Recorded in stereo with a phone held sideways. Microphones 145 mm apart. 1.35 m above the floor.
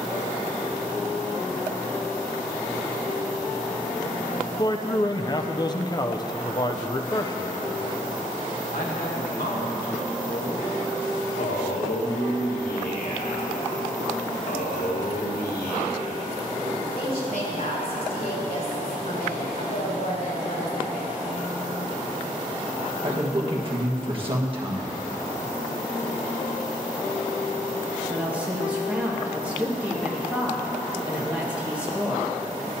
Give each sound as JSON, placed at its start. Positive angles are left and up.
{"t": 4.6, "sound": "a man speaking", "side_deg": 30, "distance_m": 0.5}
{"t": 8.7, "sound": "a man speaking", "side_deg": 80, "distance_m": 1.8}
{"t": 11.4, "sound": "a man speaking", "side_deg": 90, "distance_m": 1.5}
{"t": 16.9, "sound": "a woman speaking", "side_deg": 85, "distance_m": 3.0}
{"t": 23.0, "sound": "a man speaking", "side_deg": -35, "distance_m": 1.5}
{"t": 28.1, "sound": "a woman speaking", "side_deg": -10, "distance_m": 1.8}